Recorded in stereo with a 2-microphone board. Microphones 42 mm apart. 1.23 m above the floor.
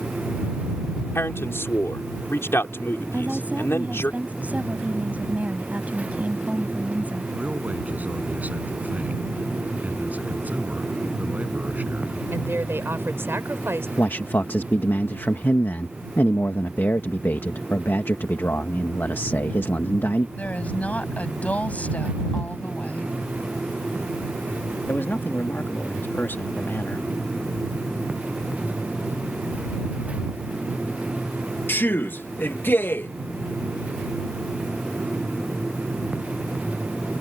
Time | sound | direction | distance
1.1 | a man speaking | 80° left | ?
3.1 | a woman speaking | 40° right (ahead or behind) | ?
7.3 | a man speaking | 45° right (ahead or behind) | ?
12.3 | a woman speaking | 85° right | ?
14.0 | a man speaking | 65° left (ahead or behind) | ?
20.4 | a woman speaking | 35° left (ahead or behind) | ?
24.9 | a man speaking | 55° left (ahead or behind) | ?
31.7 | a man speaking | 55° left (ahead or behind) | ?